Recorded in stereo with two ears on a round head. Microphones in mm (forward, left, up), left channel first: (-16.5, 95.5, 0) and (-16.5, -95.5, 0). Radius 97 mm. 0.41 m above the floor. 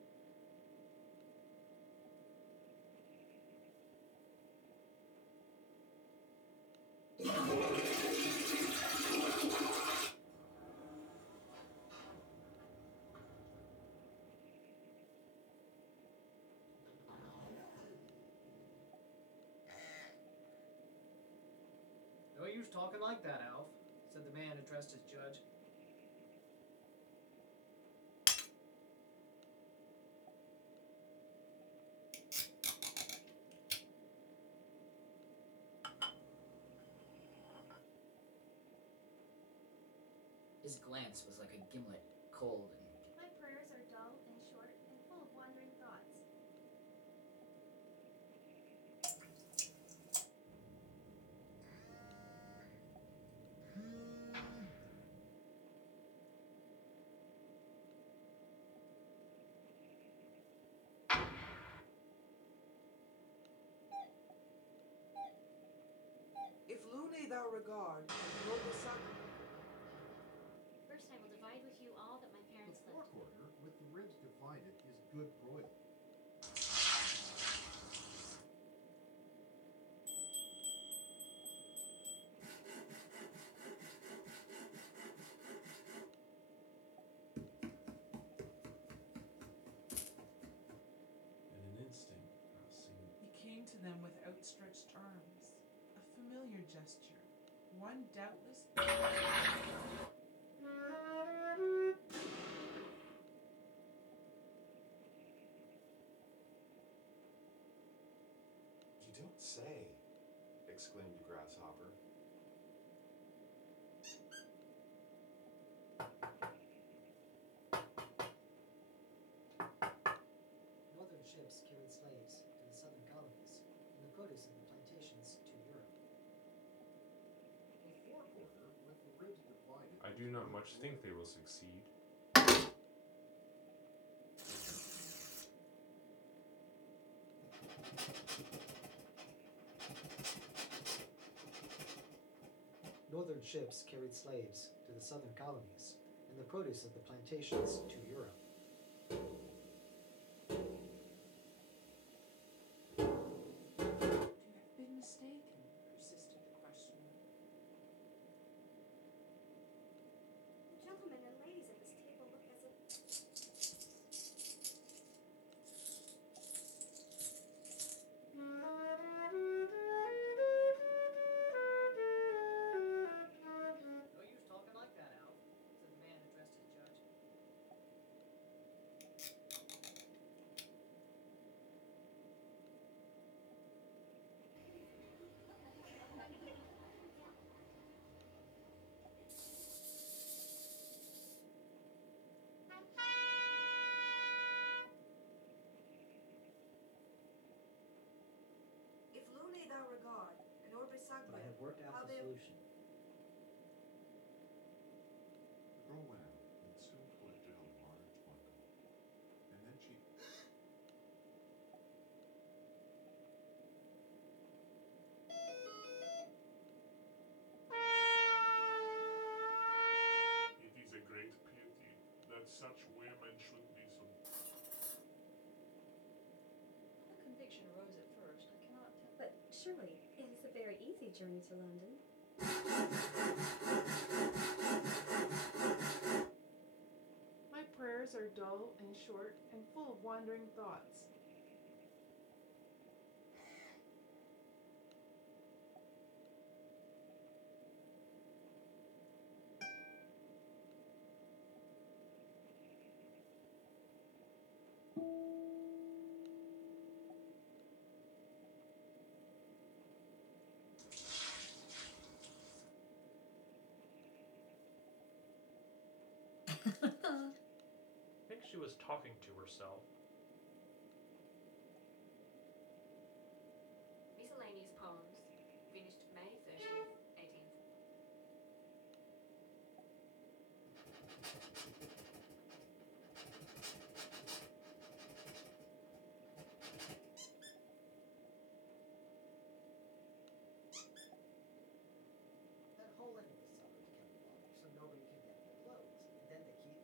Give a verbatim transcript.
No use talking like that, Alf, said the man addressed as Judge. His glance was like a gimlet, cold and... My prayers are dull and short and full of wandering thoughts. If Lune thou regard, and noble son... First I will divide with you all that my parents left. The forequarter, with the ribs divided, is good broiled. In an instant, Alcine... He came to them with outstretched arms. A familiar gesture. One doubtless... You don't say, exclaimed Grasshopper. Northern ships carried slaves to the southern colonies and the produce of the plantations to Europe. The forequarter, with the ribs divided... I do not much think they will succeed. Northern ships carried slaves to the southern colonies and the produce of the plantations to Europe. You have been mistaken, persisted the questioner. The gentlemen and ladies at this table look as if... regard, and but I have worked out the solution. Rowan had soon collected a large bundle, and then she... It is a great pity that such women should be so... The conviction arose at first. I cannot tell. But surely it is a very easy journey to London. My prayers are dull and short and full of wandering thoughts. I think she was talking to herself. Miscellaneous poems, finished May thirtieth, eighteenth. That whole end of the summer became water, so nobody can get their clothes. And then they keep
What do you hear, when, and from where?
7.2 s a toilet flushing: 30° right (ahead or behind), 2.5 m
10.2 s a sliding door: 50° right (ahead or behind), 2.5 m
16.7 s a zipper: 35° right (ahead or behind), 1.3 m
19.7 s a squeak: 50° left (ahead or behind), 0.7 m
22.3 s a man speaking: 50° right (ahead or behind), 1.2 m
28.3 s breaking glass: 60° left (ahead or behind), 0.8 m
32.1 s tape being pulled: 15° right (ahead or behind), 1.0 m
35.8 s dishes clattering: 10° right (ahead or behind), 0.5 m
40.6 s a man speaking: 55° right (ahead or behind), 1.3 m
43.2 s a woman speaking: 15° right (ahead or behind), 1.9 m
49.0 s dripping: 20° right (ahead or behind), 0.7 m
50.5 s a phone buzzing: 50° right (ahead or behind), 1.7 m
54.3 s an explosion: 20° right (ahead or behind), 1.8 m
61.1 s an explosion: 5° left (ahead or behind), 0.6 m
63.9 s a doorbell: 30° right (ahead or behind), 1.4 m
66.7 s a woman speaking: centre (ahead or behind), 1.0 m
68.1 s an explosion: 55° right (ahead or behind), 1.9 m
70.9 s a woman speaking: 5° left (ahead or behind), 1.0 m
72.7 s a man speaking: 40° right (ahead or behind), 2.5 m
76.4 s a splash: 70° right (ahead or behind), 1.3 m
80.1 s a bell: 40° right (ahead or behind), 1.9 m
82.4 s sawing: 40° right (ahead or behind), 0.6 m
87.4 s running footsteps: 35° right (ahead or behind), 0.7 m; by 90.8 s 45° right (ahead or behind), 1.6 m
89.9 s a rattle: 35° left (ahead or behind), 0.6 m
91.5 s a man speaking: 30° left (ahead or behind), 1.5 m
93.2 s a woman speaking: 15° right (ahead or behind), 1.7 m
98.8 s a splash: 15° right (ahead or behind), 2 m
100.6 s a flute: 5° right (ahead or behind), 1.5 m
102.0 s an explosion: 45° right (ahead or behind), 2 m
109.0 s a man speaking: 10° right (ahead or behind), 1.2 m
114.0 s a squeak: 35° right (ahead or behind), 2.5 m
116.0 s knocking: 20° right (ahead or behind), 0.9 m
120.9 s a man speaking: 45° right (ahead or behind), 2.0 m
127.8 s a man speaking: 35° right (ahead or behind), 1.8 m
130.0 s a man speaking: 20° left (ahead or behind), 1.0 m
132.3 s a door slam: centre (ahead or behind), 0.5 m
134.4 s tearing paper: 15° right (ahead or behind), 0.6 m
137.4 s breathing: 30° right (ahead or behind), 2.5 m
143.1 s a man speaking: 5° right (ahead or behind), 0.9 m
147.5 s tapping: 25° right (ahead or behind), 1.2 m
154.3 s a woman speaking: 15° left (ahead or behind), 1.0 m
160.7 s a woman speaking: 35° left (ahead or behind), 0.9 m
162.9 s a dropped coin: 30° right (ahead or behind), 0.6 m
168.3 s a flute: 50° left (ahead or behind), 0.7 m
174.1 s a man speaking: 50° right (ahead or behind), 1.5 m
179.0 s tape being pulled: 45° left (ahead or behind), 0.5 m
184.6 s laughter: 45° right (ahead or behind), 2.5 m
189.3 s a rattle: 55° right (ahead or behind), 1.1 m
192.7 s a trumpet: 45° right (ahead or behind), 2.5 m
199.1 s a woman speaking: 50° right (ahead or behind), 2.5 m
201.3 s a man speaking: centre (ahead or behind), 1.0 m
205.8 s a man speaking: 15° right (ahead or behind), 0.9 m
210.2 s a gasp: 65° right (ahead or behind), 1.2 m
215.3 s a doorbell: 30° right (ahead or behind), 1.5 m
217.7 s a trumpet: 20° left (ahead or behind), 0.7 m
220.6 s a woman speaking: 30° right (ahead or behind), 2.5 m
224.2 s cutlery clinking: 15° right (ahead or behind), 1.7 m
227.0 s a woman speaking: 20° right (ahead or behind), 2.5 m
229.2 s a woman speaking: 20° right (ahead or behind), 2 m
232.4 s sawing: 45° right (ahead or behind), 1.6 m
237.5 s a woman speaking: 5° left (ahead or behind), 0.8 m
243.3 s a squeak: 45° right (ahead or behind), 2 m
249.6 s a guitar: centre (ahead or behind), 1.0 m
255.0 s a guitar: 45° right (ahead or behind), 2.5 m
260.8 s a splash: 50° right (ahead or behind), 2.5 m
266.5 s a giggle: 70° left (ahead or behind), 0.6 m
268.3 s a man speaking: 5° left (ahead or behind), 0.8 m
274.1 s a woman speaking: 50° right (ahead or behind), 1.9 m
276.6 s a violin: 20° right (ahead or behind), 0.8 m
280.6 s breathing: 40° right (ahead or behind), 2.5 m
287.2 s a squeak: 60° right (ahead or behind), 1.9 m
292.8 s a man speaking: 60° right (ahead or behind), 1.9 m